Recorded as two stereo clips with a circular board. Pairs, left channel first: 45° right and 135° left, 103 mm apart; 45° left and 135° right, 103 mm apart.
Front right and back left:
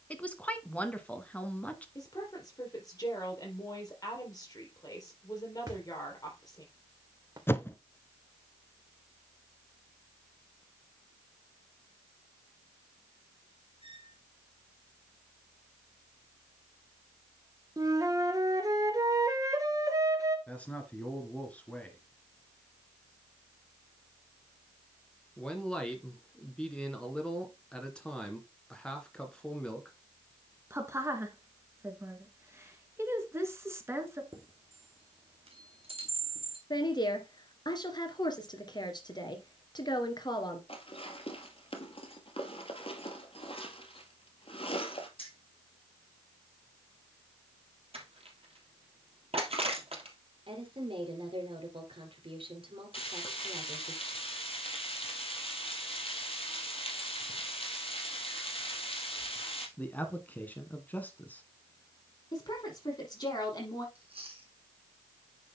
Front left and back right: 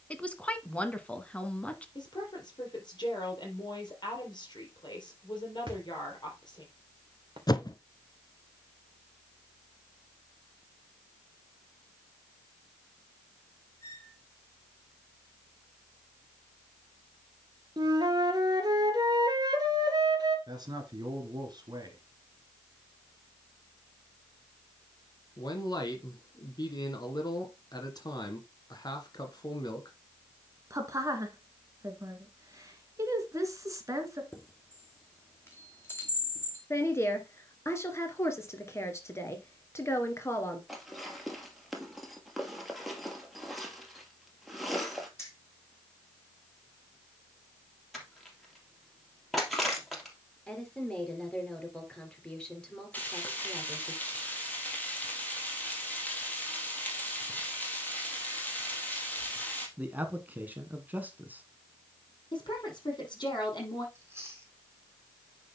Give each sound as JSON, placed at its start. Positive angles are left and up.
{"t": 0.1, "sound": "a woman speaking", "azimuth_deg": -5, "distance_m": 1.1}
{"t": 1.9, "sound": "a woman speaking", "azimuth_deg": 5, "distance_m": 4.5}
{"t": 5.7, "sound": "a thud", "azimuth_deg": -175, "distance_m": 3.0}
{"t": 7.5, "sound": "a whoosh", "azimuth_deg": 15, "distance_m": 0.9}
{"t": 13.8, "sound": "a squeak", "azimuth_deg": 110, "distance_m": 2.5}
{"t": 17.8, "sound": "a flute", "azimuth_deg": -175, "distance_m": 1.5}
{"t": 20.5, "sound": "a man speaking", "azimuth_deg": -115, "distance_m": 2.0}
{"t": 25.4, "sound": "a man speaking", "azimuth_deg": 30, "distance_m": 1.8}
{"t": 30.7, "sound": "a woman speaking", "azimuth_deg": -170, "distance_m": 2.0}
{"t": 34.3, "sound": "a chime", "azimuth_deg": 115, "distance_m": 2.0}
{"t": 36.7, "sound": "a woman speaking", "azimuth_deg": -15, "distance_m": 2.0}
{"t": 40.7, "sound": "dishes clattering", "azimuth_deg": -45, "distance_m": 2.0}
{"t": 45.2, "sound": "keys jangling", "azimuth_deg": -20, "distance_m": 5.0}
{"t": 47.9, "sound": "crushing", "azimuth_deg": 135, "distance_m": 3.0}
{"t": 50.5, "sound": "a woman speaking", "azimuth_deg": 125, "distance_m": 3.0}
{"t": 52.9, "sound": "frying", "azimuth_deg": -30, "distance_m": 3.0}
{"t": 59.8, "sound": "a man speaking", "azimuth_deg": -90, "distance_m": 1.2}
{"t": 62.3, "sound": "a woman speaking", "azimuth_deg": 0, "distance_m": 5.5}
{"t": 64.0, "sound": "chewing", "azimuth_deg": 160, "distance_m": 3.5}